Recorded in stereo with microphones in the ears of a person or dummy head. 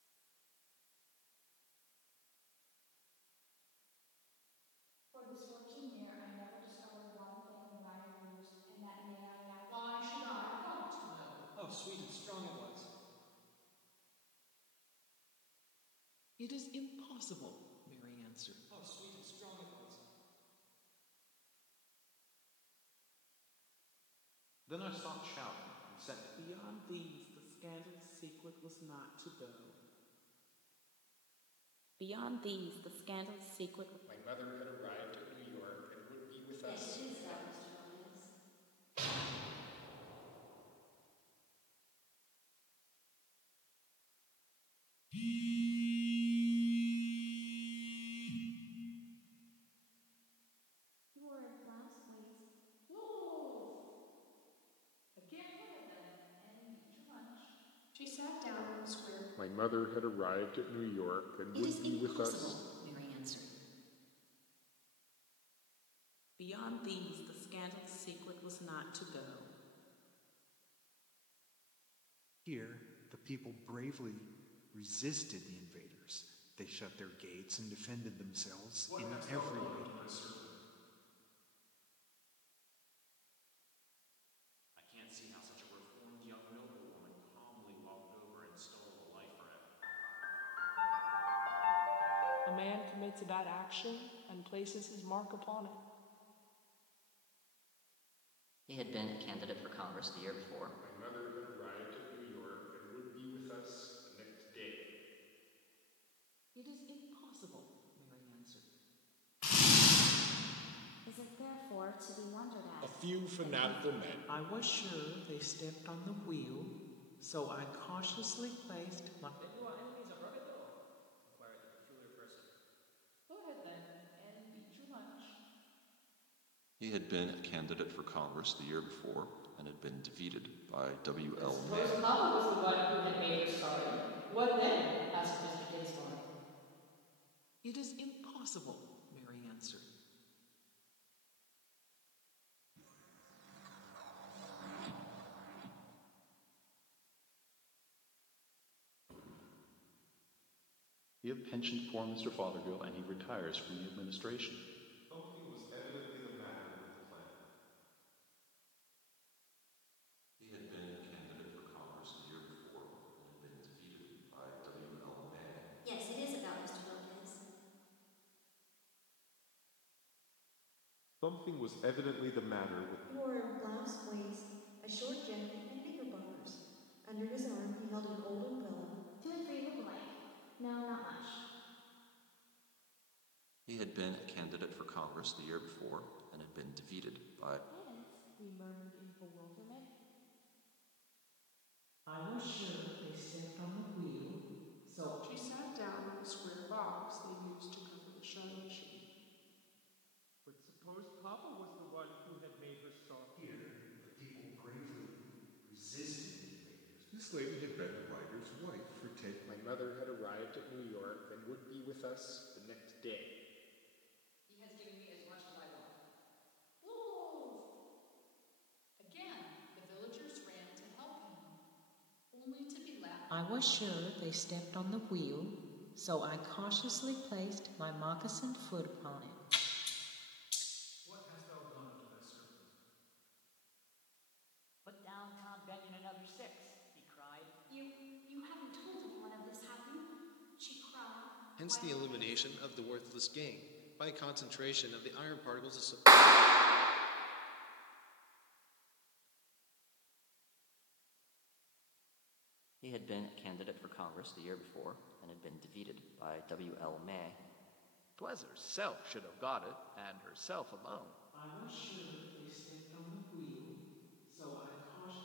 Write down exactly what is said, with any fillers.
For this fourteen year, I never discovered one thing that I have used, and that may I now... Why should I want to know? How sweet and strong it was. It is impossible, Mary answered. How sweet and strong it was. The nurse stopped shouting and said, Beyond these, the scandalous secret was not to go. Beyond these, the scandalous secret... My mother had arrived at New York and would be with us. Yes, it is that, Mister Williams. You wore a glass weights. Whoa! I can't look at them and eat too much. She sat down on the square. My mother had arrived at New York and it would be with us. Mary answered. Beyond these, the scandalous secret was not to go. Here, the people bravely resisted the invaders. They shut their gates and defended themselves what in every way. I can't see how such a reformed young noblewoman calmly walked over and stole a life for him. A man commits a bad action and places his mark upon it. He had been a candidate for Congress the year before. My mother had arrived at New York and would be with us the next day. It is impossible, Mary answered. Is it therefore to be wondered at? A few fanatical men. I was sure they stepped on the wheel, so I cautiously placed my... Then you are enemies of Robidoux, inquired the peculiar person. Go ahead then, and be too much. He had been a candidate for Congress the year before and had been defeated by W L Suppose Papa was the one who had made her sorry. What then? Asked Mister Dinsmore. It is impossible, Mary answered. You have pensioned poor Mister Fothergill, and he retires from the administration. Oakley was evidently the man with the plan. He had been a candidate for Congress the year before and had been defeated by W L May. Yes, it is about Mister Lopez. Something was evidently the matter with... He wore a blouse waist, a short jacket, and knickerbockers. Under his arm, he held an old umbrella. Two and three look alike. No, not much. He had been a candidate for Congress the year before and had been defeated by... Yes, we murmured in bewilderment. I was sure they stepped on the wheel, so she sat down on the square box they used to cover the shine machine. But suppose Papa was the one who had made her soft. Here, the people bravely resisted the invaders. This lady had been a writer's wife for ten. My mother had arrived at New York and would be with us the next day. He has given me as much as I want. Whoa! Again, the villagers ran to help him, only to be laughed. I was sure they stepped on the wheel, so I cautiously placed my moccasined foot upon it. What hast thou done to thy servant? Put down Count Benyon another six, he cried. You, you haven't told anyone of this, have you? She cried. Hence the elimination of the worthless gang by concentration of the iron particles of... So- He had been a candidate for Congress the year before and had been defeated by W L May. 'Twas herself should have got it, and herself alone. I was sure they stepped on the wheel, so I cautiously...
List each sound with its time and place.
5.1 s a woman speaking: 25° right (ahead or behind), 6.5 m
9.7 s a woman speaking: 85° right, 6 m
11.6 s a man speaking: 20° right (ahead or behind), 2.0 m
16.4 s a woman speaking: 40° left (ahead or behind), 1.0 m
18.7 s a man speaking: 45° right (ahead or behind), 3.5 m
24.7 s a man speaking: centre (ahead or behind), 1.3 m
26.4 s a woman speaking: 15° right (ahead or behind), 0.9 m
32.0 s a woman speaking: 25° right (ahead or behind), 0.6 m
34.1 s a man speaking: 40° left (ahead or behind), 3 m
36.6 s a woman speaking: 25° left (ahead or behind), 4 m
39.0 s an explosion: 50° right (ahead or behind), 5 m
45.1 s a phone buzzing: 35° left (ahead or behind), 3 m
51.1 s a woman speaking: 70° right (ahead or behind), 1.0 m
52.9 s a woman speaking: 85° left, 2.5 m
55.5 s a woman speaking: 35° right (ahead or behind), 5 m
58.0 s a woman speaking: 70° left (ahead or behind), 4 m
59.4 s a man speaking: 30° left (ahead or behind), 0.5 m
61.5 s a woman speaking: 75° right (ahead or behind), 2.0 m
66.4 s a woman speaking: 80° left, 1.7 m
72.5 s a man speaking: 5° right (ahead or behind), 0.5 m
78.9 s a man speaking: 85° left, 4.5 m
84.8 s a man speaking: 80° right, 2.5 m
89.8 s a piano: 75° left (ahead or behind), 3.5 m
92.5 s a woman speaking: 40° left (ahead or behind), 0.7 m
98.7 s a man speaking: 10° right (ahead or behind), 2 m
100.8 s a man speaking: 10° left (ahead or behind), 4.5 m
106.5 s a woman speaking: 20° right (ahead or behind), 1.0 m
109.4 s a drill: 45° left (ahead or behind), 7 m
111.1 s a woman speaking: 60° left (ahead or behind), 1.1 m
112.8 s a man speaking: 45° right (ahead or behind), 1.1 m
114.3 s a woman speaking: 10° left (ahead or behind), 1.7 m
119.4 s a man speaking: 45° right (ahead or behind), 2 m
123.3 s a woman speaking: 30° right (ahead or behind), 2 m
126.8 s a man speaking: 60° right (ahead or behind), 0.8 m
131.4 s a woman speaking: 25° right (ahead or behind), 4 m
137.6 s a woman speaking: 85° left, 1.2 m
142.8 s a whoosh: 65° right (ahead or behind), 0.6 m
149.1 s a thud: 30° right (ahead or behind), 1.5 m
151.2 s a man speaking: centre (ahead or behind), 1.1 m
155.1 s a man speaking: 15° right (ahead or behind), 5 m
160.4 s a man speaking: 85° right, 4 m
165.8 s a woman speaking: 80° left, 4.5 m
171.2 s a man speaking: 65° left (ahead or behind), 0.7 m
173.1 s a woman speaking: 20° right (ahead or behind), 3 m
179.2 s a woman speaking: 55° left (ahead or behind), 1.9 m
183.7 s a man speaking: 80° right, 0.9 m
187.7 s a woman speaking: 30° left (ahead or behind), 1.2 m
192.1 s a woman speaking: 50° right (ahead or behind), 1.8 m
195.2 s a woman speaking: 80° left, 2.5 m
200.5 s a woman speaking: 80° right, 1.0 m
203.4 s a man speaking: 10° right (ahead or behind), 6.5 m
207.1 s a man speaking: 45° right (ahead or behind), 0.9 m
209.5 s a man speaking: 20° left (ahead or behind), 0.9 m
214.5 s a man speaking: 55° left (ahead or behind), 4.5 m
216.8 s a woman speaking: 60° left (ahead or behind), 3 m
223.3 s a woman speaking: 25° right (ahead or behind), 1.1 m
229.5 s a splash: 30° left (ahead or behind), 1.0 m
231.1 s a man speaking: 75° left (ahead or behind), 5.5 m
234.8 s a man speaking: 20° left (ahead or behind), 1.8 m
237.7 s a woman speaking: 85° right, 3.5 m
241.6 s a man speaking: 50° left (ahead or behind), 0.9 m
246.1 s a clap: 10° right (ahead or behind), 0.9 m
252.8 s a man speaking: 45° left (ahead or behind), 0.7 m
258.2 s a man speaking: 10° right (ahead or behind), 0.6 m
261.3 s a woman speaking: 45° left (ahead or behind), 3 m